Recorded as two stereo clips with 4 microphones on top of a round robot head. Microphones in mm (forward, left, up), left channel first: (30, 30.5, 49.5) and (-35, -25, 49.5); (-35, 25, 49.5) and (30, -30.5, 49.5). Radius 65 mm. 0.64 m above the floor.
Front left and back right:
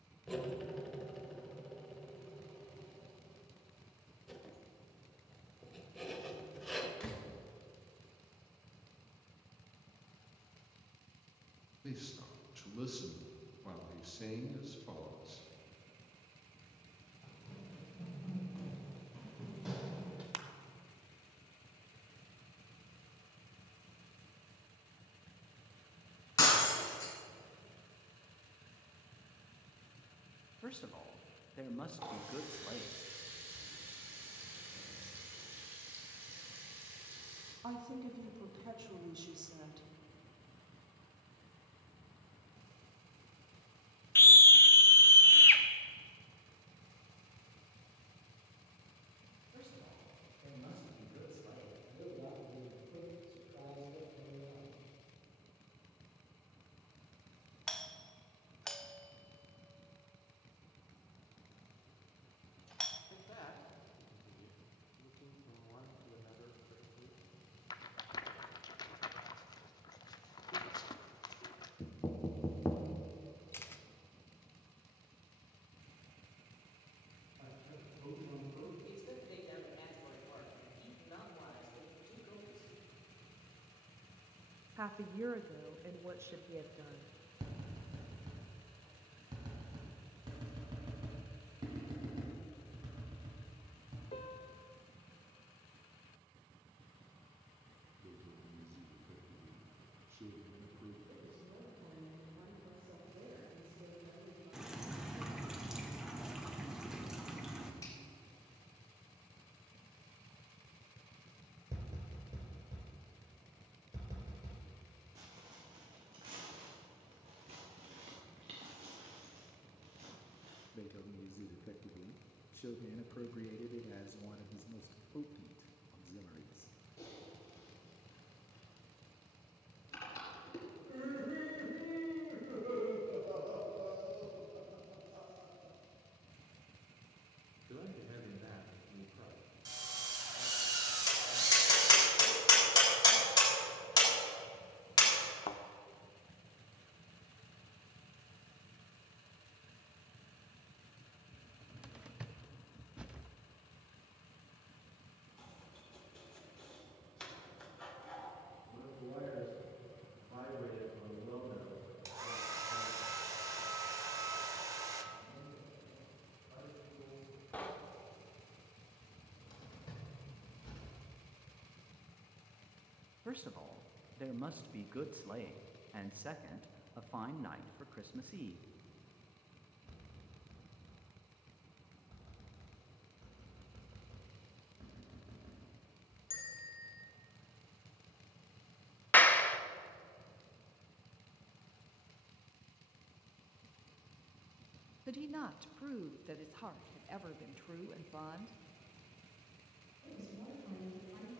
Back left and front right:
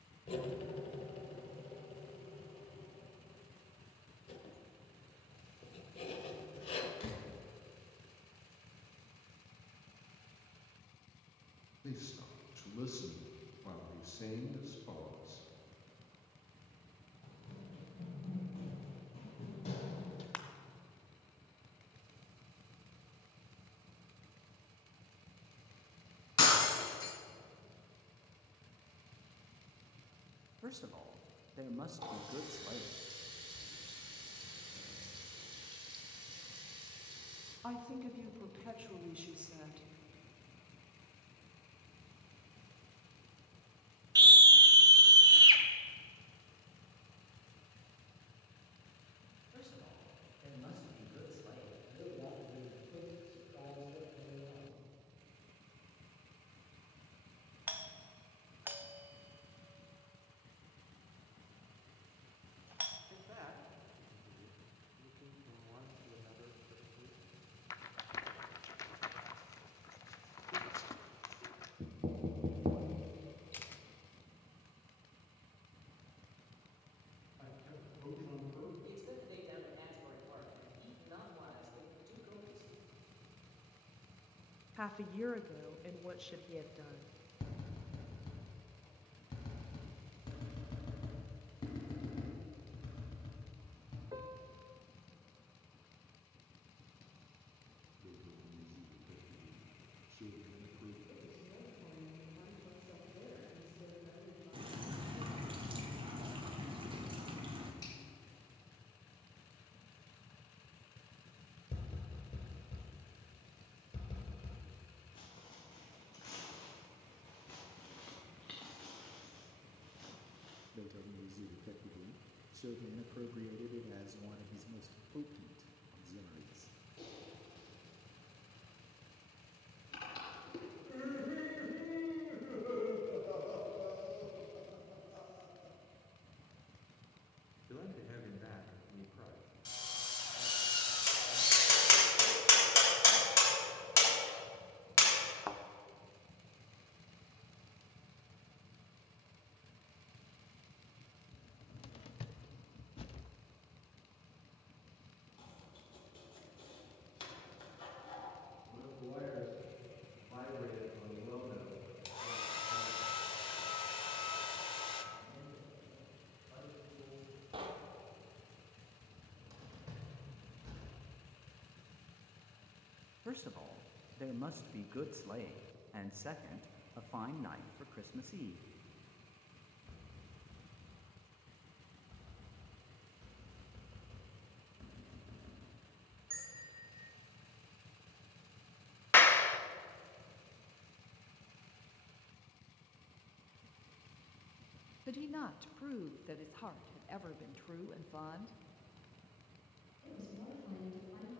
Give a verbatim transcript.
Please stop to listen while we sing as follows. First of all, there must be good playing. I think of you perpetually, she said. First of all, there must be good playing. Good luck being the first surprise hit of your life. With that, he continued, looking from one to another critically. I, I told you on purpose. We had spent the day down at Asbury Park and had eaten not wisely two gobies. Half a year ago, and what should he have done? It was mortifying to find oneself there instead of every time. Beethoven used it effectively. Chopin appropriated it as one of his most potent auxiliaries. Delighted to have him back, Anthony cried. One of the wires vibrated on the well note. First of all, there must be good sleighing, and second, a fine night for Christmas Eve. Could he not prove that his heart had ever been true and fond? It was mortifying to find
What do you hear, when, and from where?
0.3 s cutlery clinking: 130° left, 1.4 m
7.0 s a door slam: 125° left, 1.9 m
11.8 s a man speaking: 130° left, 1.4 m
17.2 s running footsteps: 120° left, 3.5 m; by 20.2 s 145° left, 1.4 m
20.3 s crushing: 145° right, 0.6 m
26.4 s breaking glass: 95° left, 3 m
30.6 s a man speaking: 30° right, 0.9 m
32.0 s a running tap: 75° right, 3 m
37.6 s a woman speaking: 115° right, 1.5 m
44.1 s a scream: 15° right, 1.3 m
49.5 s a man speaking: 130° right, 5 m
51.9 s a man speaking: 145° right, 4.5 m
57.7 s a doorbell: 30° right, 0.9 m
63.1 s a man speaking: 10° left, 1.9 m
67.7 s a rattle: 85° left, 0.6 m
71.8 s knocking: 20° right, 0.9 m
73.5 s a camera shutter: 85° left, 0.9 m
77.4 s a man speaking: 140° right, 5.5 m
78.8 s a man speaking: 5° left, 3.5 m
84.8 s a woman speaking: 125° right, 0.6 m
87.4 s tapping: straight behind, 2.5 m
94.1 s a piano: 15° left, 0.7 m
98.0 s a man speaking: 90° right, 1.4 m
101.1 s a woman speaking: 160° right, 2.5 m
104.5 s dripping: 55° right, 1.5 m
107.8 s a finger snap: 90° left, 4 m
111.7 s tapping: 170° left, 3.5 m
115.2 s footsteps: 170° left, 2 m; by 120.6 s 130° right, 4.5 m
120.7 s a man speaking: 10° right, 0.8 m
127.0 s typing on a keyboard: 100° left, 3.5 m
130.9 s laughter: 160° right, 4.5 m
137.7 s a man speaking: 160° right, 1.4 m
139.7 s a drill: 175° left, 2.5 m
141.1 s tapping: 80° left, 3.5 m
145.5 s a thud: 40° left, 0.7 m
151.3 s a cupboard door: 145° left, 0.5 m
155.4 s chopping: 120° left, 2.5 m
158.7 s a man speaking: 155° right, 6 m
162.1 s a hair dryer: 165° left, 1.0 m
165.1 s a man speaking: 125° right, 4.5 m
167.5 s knocking: 30° right, 1.3 m
169.0 s a cupboard door: 10° left, 3 m
173.2 s a man speaking: 80° right, 0.7 m
179.9 s tapping: 100° right, 4 m
186.3 s a bell: 20° left, 3 m
189.1 s a clap: 95° left, 0.9 m
195.1 s a woman speaking: 170° left, 0.5 m
200.0 s a woman speaking: 175° left, 4.5 m